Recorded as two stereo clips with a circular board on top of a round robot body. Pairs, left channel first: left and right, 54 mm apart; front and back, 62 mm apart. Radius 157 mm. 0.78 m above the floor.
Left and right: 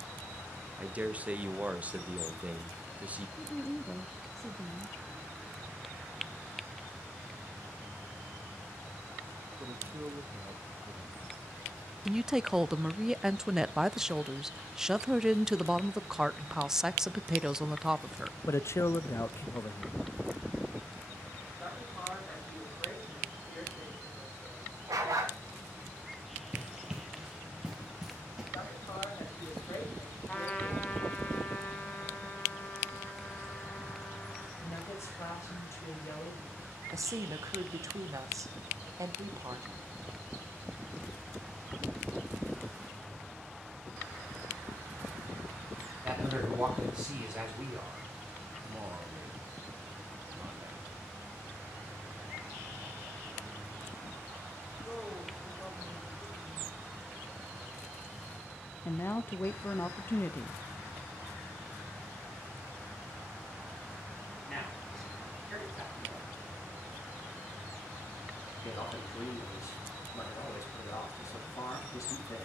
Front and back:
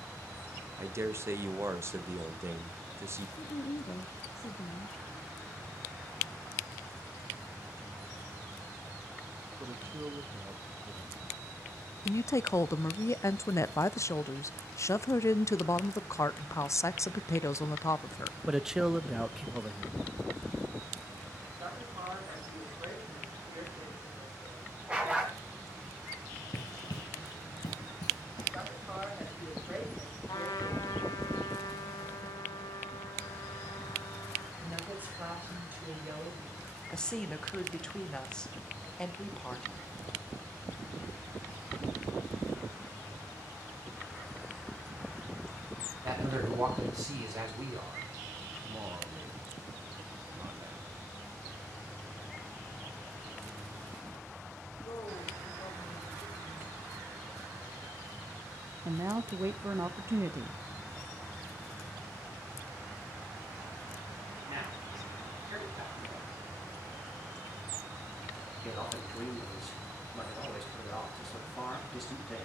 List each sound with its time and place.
0.8 s a man speaking: 145° right, 1.2 m
3.4 s a woman speaking: straight ahead, 1.2 m
9.6 s a man speaking: 135° right, 1.1 m
12.1 s a woman speaking: 10° right, 0.5 m
18.5 s a man speaking: 100° left, 0.7 m
21.6 s a woman speaking: 165° left, 7 m
24.9 s a dog barking: 110° right, 1.6 m
26.5 s running footsteps: 20° right, 0.9 m; by 28.4 s 5° right, 2.5 m
28.5 s a woman speaking: 105° left, 4 m
30.3 s a trumpet: 20° left, 1.2 m
34.6 s a woman speaking: 120° left, 5 m
36.9 s a woman speaking: 75° right, 1.4 m
46.0 s a man speaking: 160° right, 5.5 m
48.6 s a man speaking: 135° right, 1.5 m
54.8 s a woman speaking: 5° left, 4 m
58.9 s a woman speaking: 140° left, 0.6 m
64.5 s a man speaking: 175° left, 8 m
68.6 s a man speaking: 90° left, 6 m